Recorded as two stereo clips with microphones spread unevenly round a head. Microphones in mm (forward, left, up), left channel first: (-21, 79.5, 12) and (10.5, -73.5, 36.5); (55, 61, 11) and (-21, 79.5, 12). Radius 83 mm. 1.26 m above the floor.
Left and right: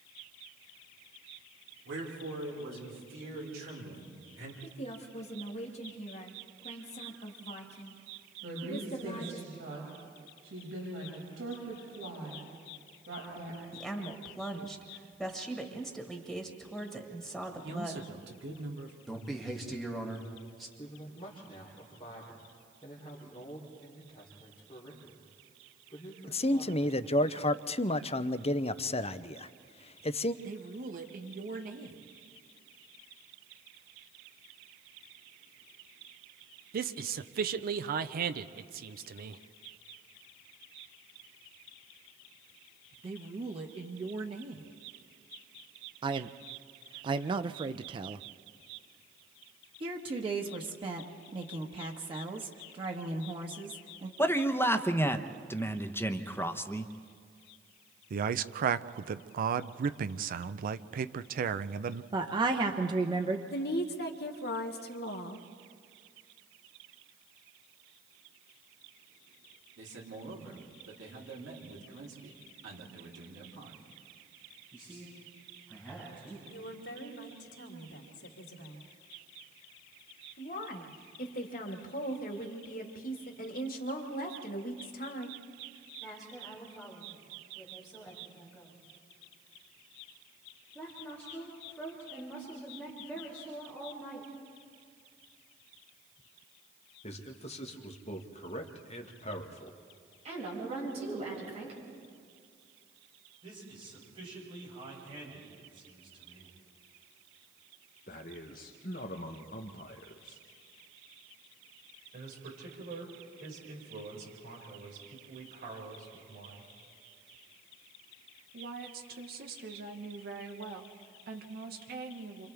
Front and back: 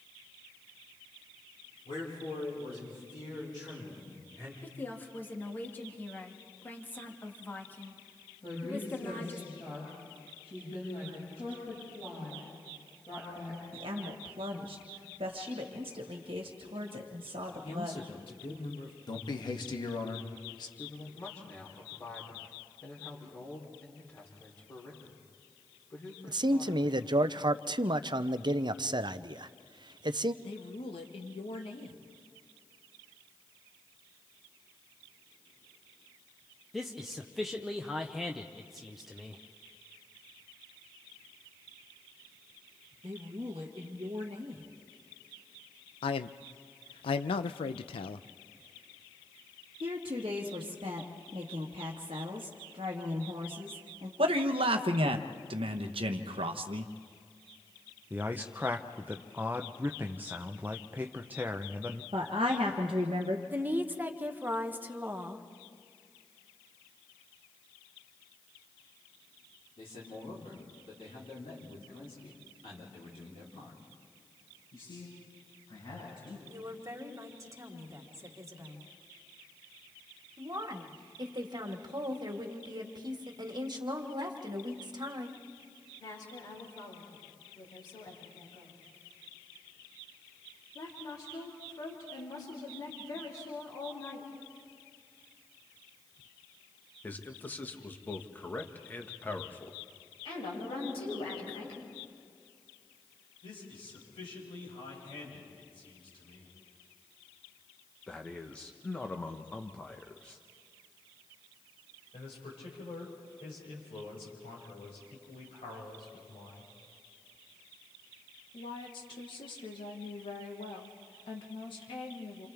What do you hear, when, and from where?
1.9 s a man speaking: 60° right, 5 m; by 4.5 s 85° right, 6 m
4.6 s a woman speaking: 55° left, 2 m
8.4 s a woman speaking: 75° right, 6 m
13.7 s a woman speaking: 170° right, 1.5 m
17.6 s a man speaking: 55° right, 2.5 m
19.1 s a man speaking: 15° left, 2 m
20.8 s a man speaking: 40° left, 3.5 m
26.3 s a man speaking: 145° left, 0.6 m
30.4 s a man speaking: 35° right, 1.4 m
36.7 s a man speaking: 105° right, 0.7 m
43.0 s a man speaking: 130° right, 1.1 m
46.0 s a man speaking: 15° right, 0.6 m
49.8 s a woman speaking: 135° right, 1.3 m
54.2 s a man speaking: straight behind, 0.9 m
58.1 s a man speaking: 115° right, 0.6 m
62.1 s a woman speaking: 140° right, 0.9 m
63.5 s a woman speaking: 100° left, 1.4 m
69.8 s a man speaking: 60° right, 3.5 m
74.7 s a man speaking: 5° left, 9 m
76.5 s a woman speaking: 115° left, 3 m
80.4 s a woman speaking: 135° left, 1.9 m
86.0 s a woman speaking: 10° left, 7.5 m
90.8 s a woman speaking: 20° left, 3.5 m
97.0 s a man speaking: 55° left, 1.7 m
100.2 s a woman speaking: 25° right, 9 m
103.4 s a man speaking: 15° right, 8 m
108.1 s a man speaking: 65° left, 0.9 m
112.1 s a man speaking: 45° right, 5.5 m
118.5 s a woman speaking: 45° right, 1.6 m